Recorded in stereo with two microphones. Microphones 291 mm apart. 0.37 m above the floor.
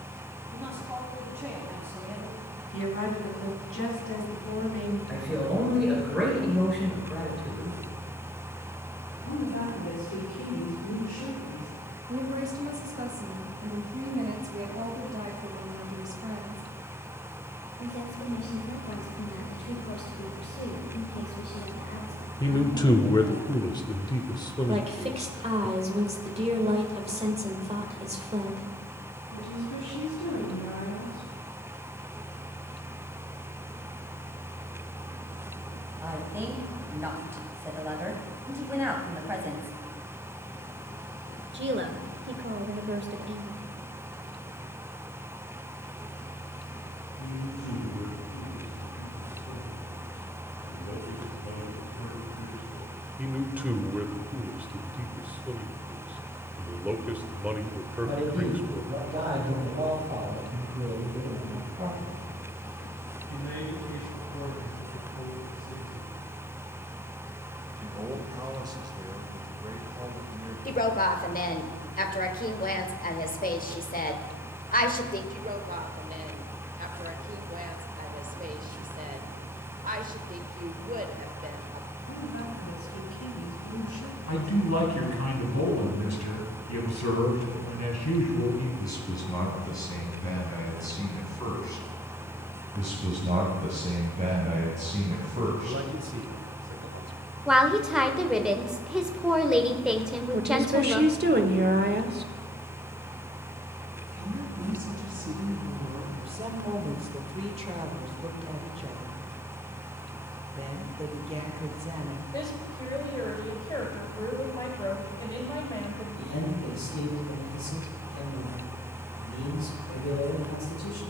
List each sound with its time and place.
0.5 s a woman speaking: 10° right (ahead or behind), 3 m
2.7 s a woman speaking: 50° left (ahead or behind), 3.5 m
5.1 s a man speaking: centre (ahead or behind), 5 m
9.2 s a woman speaking: 80° left, 6.5 m
12.1 s a woman speaking: 30° right (ahead or behind), 1.6 m
17.8 s a woman speaking: 35° left (ahead or behind), 1.6 m
22.4 s a man speaking: 15° left (ahead or behind), 0.9 m
24.7 s a woman speaking: 20° right (ahead or behind), 1.5 m
29.3 s a woman speaking: 80° left, 5.5 m
36.0 s a woman speaking: 10° right (ahead or behind), 2 m
41.5 s a woman speaking: 40° right (ahead or behind), 1.0 m
47.2 s a man speaking: 50° left (ahead or behind), 5 m
53.2 s a man speaking: 5° right (ahead or behind), 0.9 m
58.0 s a man speaking: 25° right (ahead or behind), 3 m
63.3 s a man speaking: 55° left (ahead or behind), 2.5 m
67.8 s a man speaking: 15° right (ahead or behind), 1.6 m
70.7 s a woman speaking: 30° left (ahead or behind), 1.2 m
75.3 s a woman speaking: 30° right (ahead or behind), 1.2 m
82.1 s a woman speaking: 50° left (ahead or behind), 2.5 m
84.3 s a man speaking: 65° left (ahead or behind), 3 m
88.8 s a man speaking: 10° left (ahead or behind), 3.5 m
92.8 s a man speaking: 25° right (ahead or behind), 2.0 m
95.7 s a man speaking: 60° right (ahead or behind), 1.7 m
97.5 s a woman speaking: 5° right (ahead or behind), 0.9 m
100.3 s a woman speaking: 35° right (ahead or behind), 0.9 m
104.1 s a woman speaking: 30° right (ahead or behind), 4 m
106.2 s a woman speaking: 20° right (ahead or behind), 1.5 m
112.3 s a woman speaking: 15° left (ahead or behind), 1.9 m
116.1 s a man speaking: 65° left (ahead or behind), 7 m